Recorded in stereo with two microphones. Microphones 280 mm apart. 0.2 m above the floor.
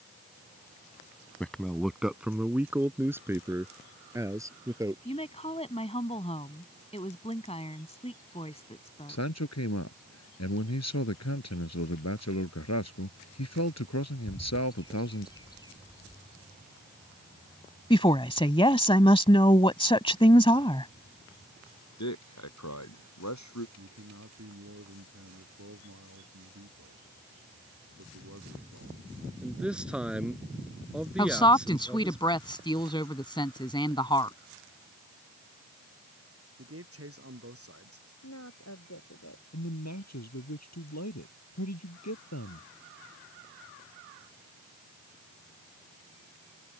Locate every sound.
1.4 s a man speaking: 5° left (ahead or behind); by 5.0 s 10° right (ahead or behind)
5.0 s a woman speaking: 20° left (ahead or behind)
9.1 s a man speaking: 70° left (ahead or behind)
14.3 s a bird: 15° left (ahead or behind)
17.9 s a woman speaking: 20° left (ahead or behind)
22.0 s a man speaking: 80° left
23.8 s a man speaking: 65° right (ahead or behind)
29.4 s a man speaking: 5° right (ahead or behind)
31.2 s a woman speaking: 15° left (ahead or behind)
36.6 s a man speaking: 55° right (ahead or behind)
38.2 s a woman speaking: 70° left (ahead or behind)
39.5 s a man speaking: 70° left (ahead or behind)